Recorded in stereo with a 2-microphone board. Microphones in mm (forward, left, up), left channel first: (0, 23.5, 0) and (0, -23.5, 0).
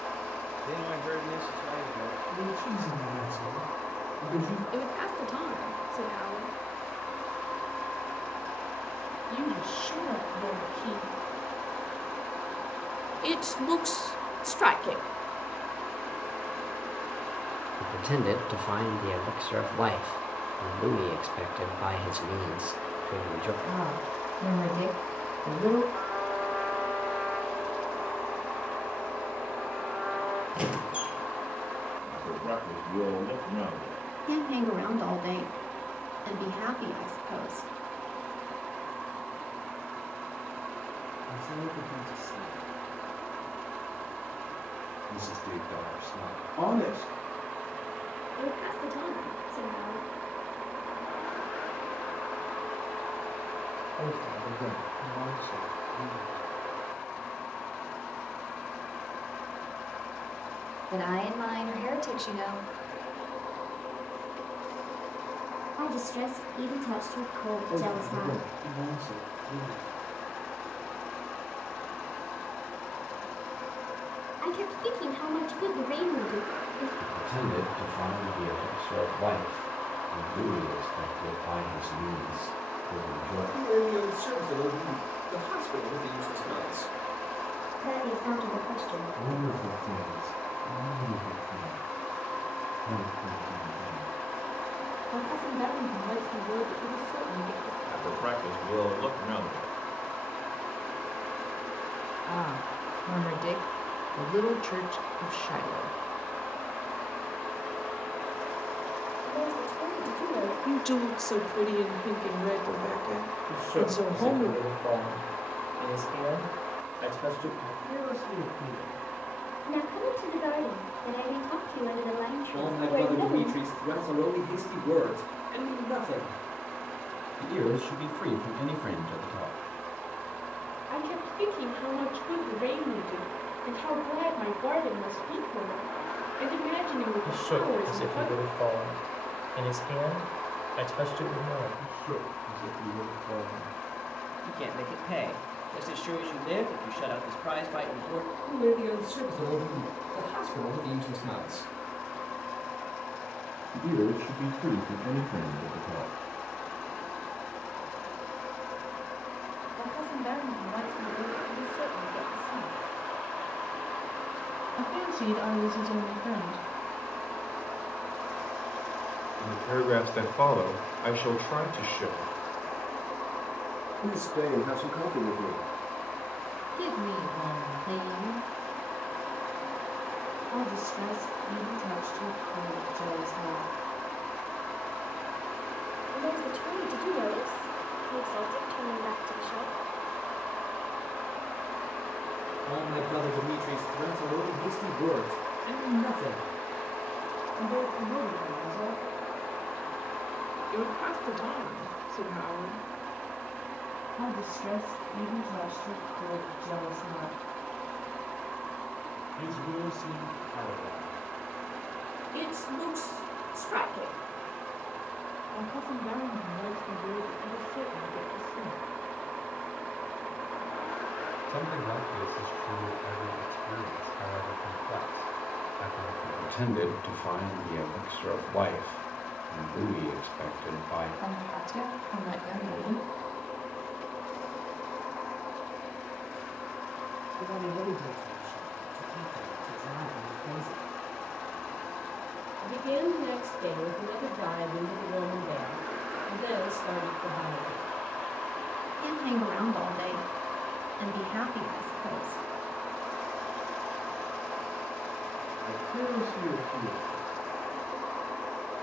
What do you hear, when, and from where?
0.7 s a man speaking: 35° right (ahead or behind), 1.1 m
2.3 s a man speaking: 55° right (ahead or behind), 4 m
4.7 s a woman speaking: 5° right (ahead or behind), 0.9 m
9.3 s a woman speaking: 15° left (ahead or behind), 2 m
13.2 s a woman speaking: 10° left (ahead or behind), 0.8 m
17.8 s a man speaking: 30° right (ahead or behind), 0.9 m
23.6 s a woman speaking: 75° right (ahead or behind), 6 m
25.9 s a trumpet: 60° right (ahead or behind), 6 m
30.5 s a squeak: 25° right (ahead or behind), 1.8 m
32.0 s a man speaking: 50° right (ahead or behind), 6.5 m
34.3 s a woman speaking: 55° right (ahead or behind), 1.7 m
41.2 s a man speaking: 80° right, 5.5 m
45.1 s a man speaking: 65° right (ahead or behind), 6.5 m
48.4 s a woman speaking: 80° right, 5.5 m
54.0 s a man speaking: 45° left (ahead or behind), 1.3 m
60.9 s a woman speaking: centre (ahead or behind), 1.3 m
65.8 s a woman speaking: 75° right (ahead or behind), 4.5 m
67.7 s a man speaking: 75° right (ahead or behind), 7 m
74.4 s a woman speaking: 10° left (ahead or behind), 2.5 m
77.0 s a man speaking: 35° right (ahead or behind), 2 m
83.5 s a man speaking: 55° right (ahead or behind), 4.5 m
87.8 s a woman speaking: 25° right (ahead or behind), 1.7 m
89.2 s a man speaking: 75° right (ahead or behind), 4 m
95.1 s a woman speaking: 25° right (ahead or behind), 3 m
97.8 s a man speaking: 10° left (ahead or behind), 1.6 m
102.3 s a woman speaking: 20° left (ahead or behind), 0.9 m
109.2 s a woman speaking: 50° left (ahead or behind), 1.8 m
110.7 s a woman speaking: 10° left (ahead or behind), 1.0 m
113.5 s a man speaking: 70° right (ahead or behind), 5 m
117.6 s a man speaking: 75° right (ahead or behind), 4.5 m
119.7 s a woman speaking: 50° left (ahead or behind), 2 m
122.5 s a man speaking: 80° right, 6 m
127.4 s a man speaking: 20° right (ahead or behind), 2 m
130.9 s a woman speaking: 40° right (ahead or behind), 2 m
137.2 s a man speaking: 5° left (ahead or behind), 1.8 m
141.8 s a man speaking: 40° right (ahead or behind), 4 m
144.4 s a man speaking: 5° left (ahead or behind), 1.4 m
148.5 s a man speaking: 20° right (ahead or behind), 2.5 m
153.7 s a man speaking: 45° right (ahead or behind), 5.5 m
159.8 s a woman speaking: 40° left (ahead or behind), 1.3 m
164.8 s a woman speaking: 20° right (ahead or behind), 2.5 m
169.4 s a man speaking: 40° left (ahead or behind), 1.5 m
174.0 s a man speaking: 65° right (ahead or behind), 4 m
176.8 s a woman speaking: 45° right (ahead or behind), 3.5 m
180.5 s a woman speaking: 55° right (ahead or behind), 3 m
186.1 s a woman speaking: 25° right (ahead or behind), 1.4 m
192.7 s a man speaking: 75° right (ahead or behind), 4.5 m
197.6 s a woman speaking: 70° right (ahead or behind), 4.5 m
200.7 s a woman speaking: 10° left (ahead or behind), 0.8 m
204.2 s a woman speaking: 45° right (ahead or behind), 3.5 m
209.4 s a man speaking: 10° left (ahead or behind), 1.4 m
212.3 s a woman speaking: 65° right (ahead or behind), 4.5 m
215.5 s a woman speaking: 25° left (ahead or behind), 0.9 m
221.5 s a man speaking: 50° left (ahead or behind), 2.5 m
226.2 s a man speaking: 40° left (ahead or behind), 1.7 m
231.2 s a woman speaking: centre (ahead or behind), 2 m
237.4 s a man speaking: 65° right (ahead or behind), 3.5 m
242.6 s a woman speaking: 60° right (ahead or behind), 5.5 m
249.0 s a woman speaking: 45° right (ahead or behind), 1.8 m
255.6 s a man speaking: 65° right (ahead or behind), 4 m